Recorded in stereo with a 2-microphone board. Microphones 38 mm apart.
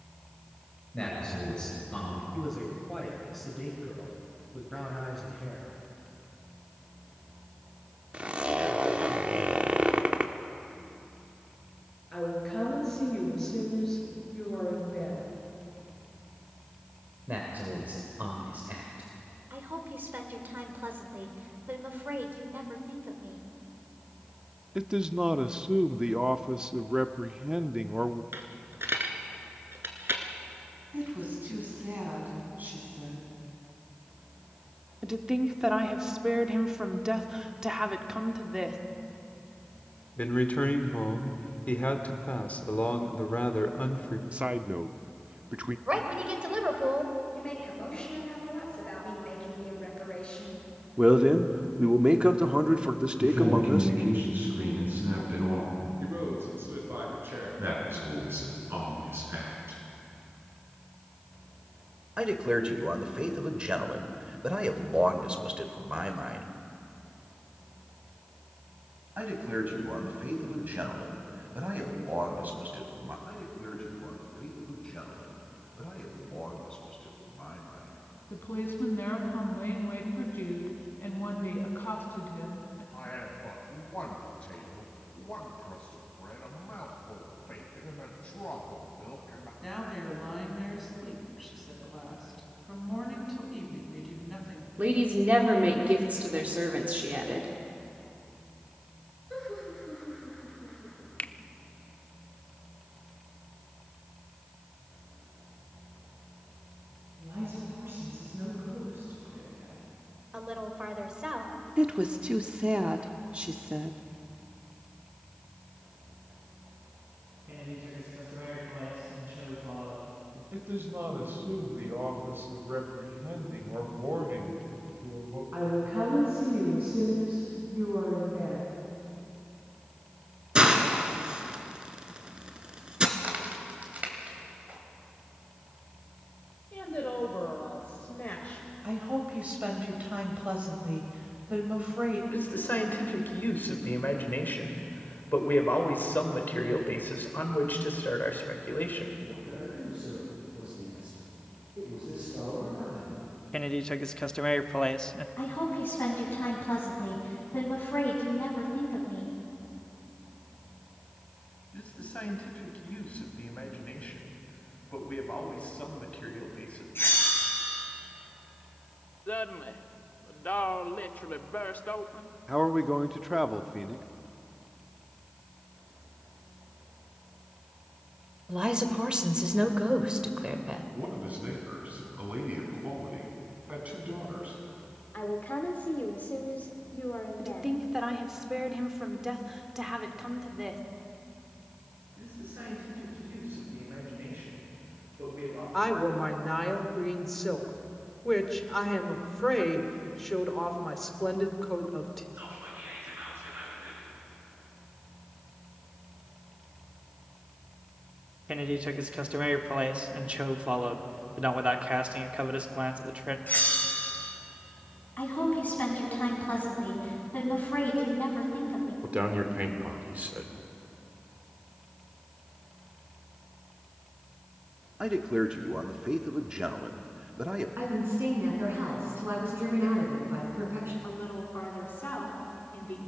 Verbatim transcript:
Next. Um, he was a quiet, sedate girl with brown eyes and hair. Sarah felt relieved. I will come and see you as soon as you are in bed. Next. Honest act. I hope you spend your time pleasantly, but I'm afraid you never think of me. It does not assume the office of reprehending or... It was too sad, she said. To think that I have spared him from death, to have it come to this. In returning home, he had to pass along the rather unfrequent side note between... Right when you get to Liverpool, you make commotion enough once about me making you reparation. Well then, we will make up the hundred for the stake among us. The communication screen had snapped it off. He rose and slid by her chair. That was always an ominous act. I declare to you on the faith of a gentleman that I have long dismissed it from my mind. I declare to you on the faith of a gentleman that I have long dismissed it from my mind. I declare to you on the faith of a gentleman that I have long dismissed it from my mind. The policeman thereupon lay in wait for Jude, and one day accosted him. I have but one potato, one crust of bread, a mouthful of bacon, and a drop of milk, and... Now they are lying there asleep, she said at last. From morning till evening they do nothing. Ladies never make gifts to their servants, she added. A little farther south. It was too sad, she said. Kennedy took his customary place and Cho followed. It does not assume the office of reprehending or warning. I will come and see you as soon as you are in bed. Hand it over or I'll smash. I hope you spend your time pleasantly, but I'm afraid it's the scientific use of the imagination. But we have always some material basis on which to start our speculation. Kennedy took his customary place. I hope you spend your time pleasantly, but I'm afraid you never think of me. It's the scientific use of the imagination, but we have always some material basis. Suddenly, the door literally burst open. How are we going to travel, Phoenix? Eliza Parsons is no ghost, declared Beth. One of his neighbors, a lady of quality, had two daughters. I will come and see you as soon as you are in bed. To think that I have spared him from death, to have it come to this. This is the scientific use of the imagination, but we have... I wore my Nile green silk, which I am afraid showed off my splendid coat of tin. Kennedy took his customary place, and Cho followed, but not without casting a covetous glance at the tread. I hope you spend your time pleasantly, but I'm afraid you never think of me. Put down your paint pot, he said. I declare to you on the faith of a gentleman that I have... I've been staying at your house till I was driven out of it by the perfection a little farther south.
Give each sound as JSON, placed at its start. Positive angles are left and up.
{"t": 0.9, "sound": "a man speaking", "side_deg": 15, "distance_m": 9.5}
{"t": 2.3, "sound": "a man speaking", "side_deg": 0, "distance_m": 3.5}
{"t": 8.1, "sound": "a zipper", "side_deg": -35, "distance_m": 0.9}
{"t": 12.1, "sound": "a woman speaking", "side_deg": 5, "distance_m": 8.0}
{"t": 17.3, "sound": "a man speaking", "side_deg": -50, "distance_m": 2.0}
{"t": 19.5, "sound": "a woman speaking", "side_deg": -55, "distance_m": 2.0}
{"t": 24.8, "sound": "a man speaking", "side_deg": -20, "distance_m": 0.6}
{"t": 28.3, "sound": "a dropped coin", "side_deg": -85, "distance_m": 1.9}
{"t": 30.9, "sound": "a woman speaking", "side_deg": -50, "distance_m": 5.5}
{"t": 35.0, "sound": "a woman speaking", "side_deg": -15, "distance_m": 1.3}
{"t": 40.2, "sound": "a man speaking", "side_deg": 40, "distance_m": 1.6}
{"t": 44.3, "sound": "a man speaking", "side_deg": -35, "distance_m": 0.7}
{"t": 45.9, "sound": "a woman speaking", "side_deg": -35, "distance_m": 1.9}
{"t": 47.3, "sound": "a woman speaking", "side_deg": 25, "distance_m": 8.0}
{"t": 51.0, "sound": "a man speaking", "side_deg": -25, "distance_m": 1.0}
{"t": 53.2, "sound": "a man speaking", "side_deg": -60, "distance_m": 7.0}
{"t": 56.0, "sound": "a man speaking", "side_deg": -75, "distance_m": 6.0}
{"t": 57.6, "sound": "a man speaking", "side_deg": -80, "distance_m": 6.5}
{"t": 62.2, "sound": "a man speaking", "side_deg": -30, "distance_m": 1.7}
{"t": 69.2, "sound": "a man speaking", "side_deg": -45, "distance_m": 3.0}
{"t": 73.3, "sound": "a man speaking", "side_deg": 25, "distance_m": 3.5}
{"t": 78.3, "sound": "a woman speaking", "side_deg": 65, "distance_m": 4.0}
{"t": 82.9, "sound": "a man speaking", "side_deg": 40, "distance_m": 3.0}
{"t": 89.6, "sound": "a woman speaking", "side_deg": -5, "distance_m": 5.0}
{"t": 94.8, "sound": "a woman speaking", "side_deg": -40, "distance_m": 1.6}
{"t": 99.3, "sound": "laughter", "side_deg": -5, "distance_m": 7.5}
{"t": 101.2, "sound": "a finger snap", "side_deg": 40, "distance_m": 0.6}
{"t": 107.2, "sound": "a woman speaking", "side_deg": -75, "distance_m": 7.0}
{"t": 110.3, "sound": "a woman speaking", "side_deg": -20, "distance_m": 2.5}
{"t": 111.8, "sound": "a woman speaking", "side_deg": -30, "distance_m": 0.8}
{"t": 117.5, "sound": "a man speaking", "side_deg": -70, "distance_m": 5.0}
{"t": 120.5, "sound": "a man speaking", "side_deg": -65, "distance_m": 3.5}
{"t": 125.5, "sound": "a woman speaking", "side_deg": -60, "distance_m": 4.5}
{"t": 130.6, "sound": "a hiss", "side_deg": -25, "distance_m": 1.7}
{"t": 133.2, "sound": "a crack", "side_deg": -40, "distance_m": 3.0}
{"t": 136.7, "sound": "a woman speaking", "side_deg": 45, "distance_m": 2.0}
{"t": 138.8, "sound": "a woman speaking", "side_deg": -40, "distance_m": 2.0}
{"t": 142.3, "sound": "a man speaking", "side_deg": 55, "distance_m": 2.5}
{"t": 149.2, "sound": "a man speaking", "side_deg": -45, "distance_m": 9.5}
{"t": 153.5, "sound": "a man speaking", "side_deg": 20, "distance_m": 0.7}
{"t": 155.4, "sound": "a woman speaking", "side_deg": 65, "distance_m": 3.5}
{"t": 161.7, "sound": "a man speaking", "side_deg": 35, "distance_m": 3.0}
{"t": 166.9, "sound": "a bell", "side_deg": 70, "distance_m": 5.0}
{"t": 169.3, "sound": "a woman speaking", "side_deg": 45, "distance_m": 0.9}
{"t": 172.5, "sound": "a man speaking", "side_deg": -5, "distance_m": 0.7}
{"t": 178.5, "sound": "a woman speaking", "side_deg": -20, "distance_m": 1.7}
{"t": 180.9, "sound": "a man speaking", "side_deg": -40, "distance_m": 5.0}
{"t": 185.1, "sound": "a woman speaking", "side_deg": 45, "distance_m": 1.5}
{"t": 187.4, "sound": "a woman speaking", "side_deg": -10, "distance_m": 1.4}
{"t": 192.2, "sound": "a man speaking", "side_deg": -75, "distance_m": 9.5}
{"t": 195.7, "sound": "a woman speaking", "side_deg": 5, "distance_m": 1.8}
{"t": 202.3, "sound": "whispering", "side_deg": -75, "distance_m": 5.5}
{"t": 208.5, "sound": "a man speaking", "side_deg": -30, "distance_m": 1.3}
{"t": 213.5, "sound": "a bell", "side_deg": 50, "distance_m": 2.0}
{"t": 215.2, "sound": "a woman speaking", "side_deg": 50, "distance_m": 5.0}
{"t": 219.0, "sound": "a man speaking", "side_deg": -45, "distance_m": 1.9}
{"t": 225.0, "sound": "a man speaking", "side_deg": -20, "distance_m": 0.8}
{"t": 227.8, "sound": "a woman speaking", "side_deg": -80, "distance_m": 6.0}
{"t": 231.0, "sound": "a woman speaking", "side_deg": 60, "distance_m": 6.0}